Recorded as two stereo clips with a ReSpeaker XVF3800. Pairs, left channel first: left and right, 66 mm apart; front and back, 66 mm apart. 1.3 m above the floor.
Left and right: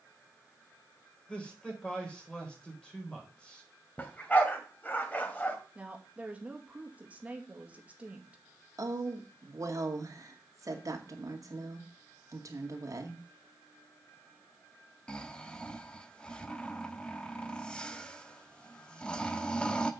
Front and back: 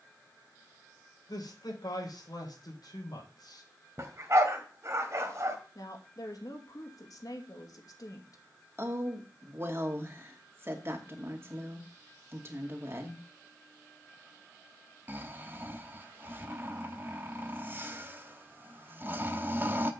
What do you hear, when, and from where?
1.3 s a man speaking: 15° left, 4.5 m
4.0 s a dog barking: 150° left, 1.8 m
5.8 s a woman speaking: 20° right, 2.5 m
8.8 s a woman speaking: 125° right, 2.5 m
15.1 s snoring: 155° left, 0.9 m